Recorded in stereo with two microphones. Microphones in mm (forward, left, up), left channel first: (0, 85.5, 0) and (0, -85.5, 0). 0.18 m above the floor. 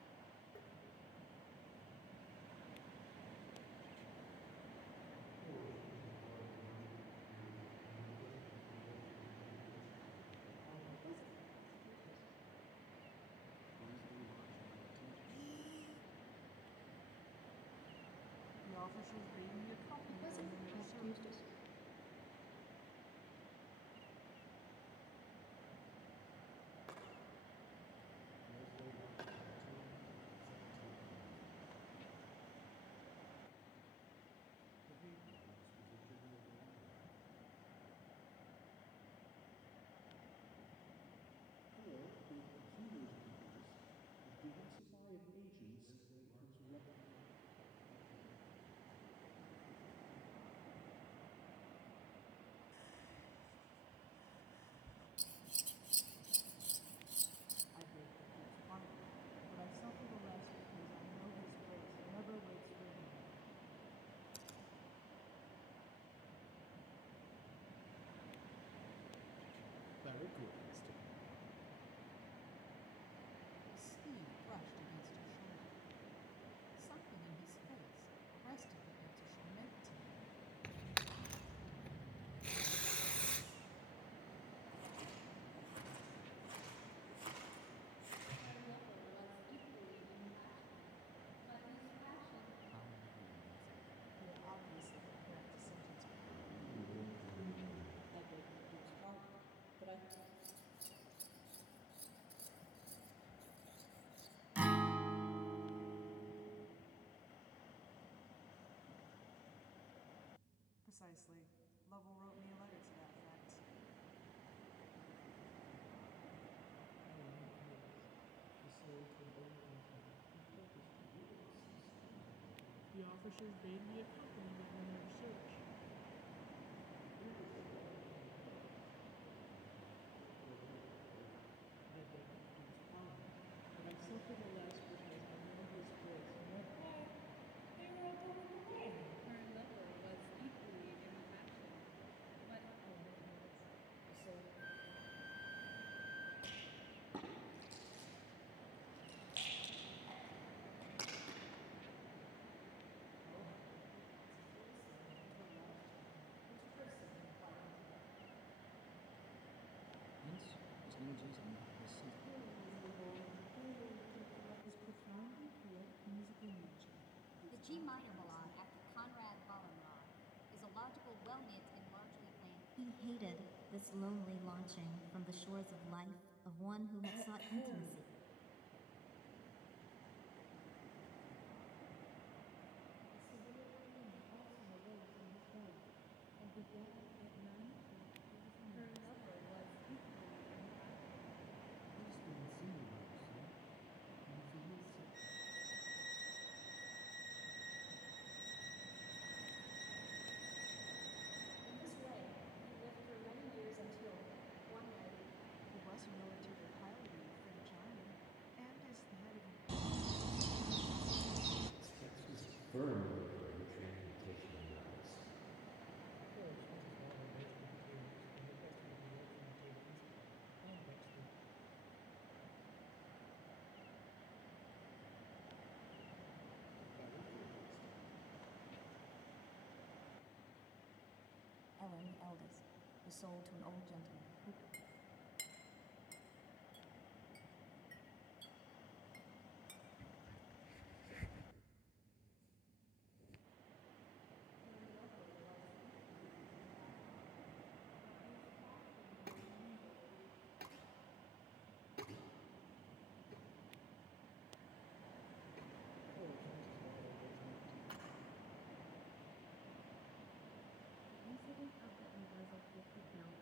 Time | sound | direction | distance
0.6 | tapping | 30° left (ahead or behind) | 2 m
5.1 | a man speaking | 40° left (ahead or behind) | 10 m
10.9 | a woman speaking | 75° right (ahead or behind) | 5 m
13.8 | a man speaking | 25° right (ahead or behind) | 2 m
15.3 | breathing | 45° left (ahead or behind) | 0.8 m
18.6 | a woman speaking | 20° left (ahead or behind) | 1.1 m
20.1 | a woman speaking | 60° left (ahead or behind) | 3.5 m
26.9 | chopping | centre (ahead or behind) | 9 m
28.5 | a man speaking | 20° right (ahead or behind) | 6 m
34.9 | a man speaking | 10° left (ahead or behind) | 3 m
41.8 | a man speaking | 50° left (ahead or behind) | 3 m
45.8 | a man speaking | 15° left (ahead or behind) | 6 m
52.7 | whispering | 15° left (ahead or behind) | 1.4 m
55.2 | scissors | 45° right (ahead or behind) | 0.6 m
57.7 | a woman speaking | 15° right (ahead or behind) | 1.6 m
64.3 | a finger snap | 35° left (ahead or behind) | 1.8 m
70.0 | a man speaking | 40° right (ahead or behind) | 1.7 m
73.7 | a woman speaking | 20° left (ahead or behind) | 1.6 m
80.6 | tearing paper | 5° left (ahead or behind) | 1.1 m
84.7 | scissors | 30° right (ahead or behind) | 7 m
88.4 | a woman speaking | 75° left (ahead or behind) | 7 m
92.6 | a man speaking | 25° right (ahead or behind) | 1.2 m
94.2 | a woman speaking | 20° right (ahead or behind) | 1.2 m
96.2 | a man speaking | 45° left (ahead or behind) | 10 m
98.1 | a woman speaking | 35° right (ahead or behind) | 4.5 m
100.1 | scissors | 35° right (ahead or behind) | 1.9 m
104.5 | a guitar | 10° right (ahead or behind) | 0.8 m
110.8 | a woman speaking | 20° left (ahead or behind) | 1.5 m
117.1 | a woman speaking | 60° left (ahead or behind) | 2.5 m
121.1 | a man speaking | 65° left (ahead or behind) | 8.5 m
122.9 | a woman speaking | 50° right (ahead or behind) | 1.7 m
127.2 | a man speaking | 60° left (ahead or behind) | 8.5 m
131.9 | a woman speaking | 50° left (ahead or behind) | 2 m
136.8 | a woman speaking | 55° left (ahead or behind) | 4 m
139.3 | a woman speaking | 65° right (ahead or behind) | 3.5 m
142.8 | a woman speaking | 30° left (ahead or behind) | 5.5 m
144.6 | a flute | 10° left (ahead or behind) | 1.5 m
146.4 | a rattle | 10° right (ahead or behind) | 8 m
153.2 | a man speaking | 25° right (ahead or behind) | 8 m
160.2 | a man speaking | 30° right (ahead or behind) | 1.5 m
162.2 | a woman speaking | 10° left (ahead or behind) | 7 m
164.7 | a woman speaking | 35° right (ahead or behind) | 2.5 m
167.5 | a woman speaking | 30° left (ahead or behind) | 1.4 m
172.8 | a woman speaking | 5° right (ahead or behind) | 1.5 m
177.0 | throat clearing | 70° left (ahead or behind) | 2.5 m
183.1 | a woman speaking | 30° right (ahead or behind) | 5.5 m
187.2 | a woman speaking | 65° right (ahead or behind) | 3 m
188.7 | a woman speaking | 30° left (ahead or behind) | 1.9 m
192.0 | a man speaking | 30° left (ahead or behind) | 2.5 m
195.1 | a violin | centre (ahead or behind) | 3 m
201.7 | a woman speaking | 5° left (ahead or behind) | 7.5 m
205.7 | a woman speaking | 5° left (ahead or behind) | 1.2 m
209.7 | a bird | 35° right (ahead or behind) | 0.7 m
211.8 | a man speaking | 20° left (ahead or behind) | 5 m
216.1 | a man speaking | 70° right (ahead or behind) | 4 m
227.0 | a man speaking | 70° left (ahead or behind) | 4 m
231.8 | a woman speaking | centre (ahead or behind) | 1.0 m
234.7 | a clink | 50° right (ahead or behind) | 1.9 m
240.0 | a crack | 65° left (ahead or behind) | 0.9 m
244.6 | a woman speaking | 25° right (ahead or behind) | 9 m
249.3 | a thud | 65° right (ahead or behind) | 6.5 m
255.9 | a man speaking | 75° right (ahead or behind) | 5 m
257.9 | a camera shutter | 30° right (ahead or behind) | 5 m
261.1 | a woman speaking | 5° right (ahead or behind) | 2 m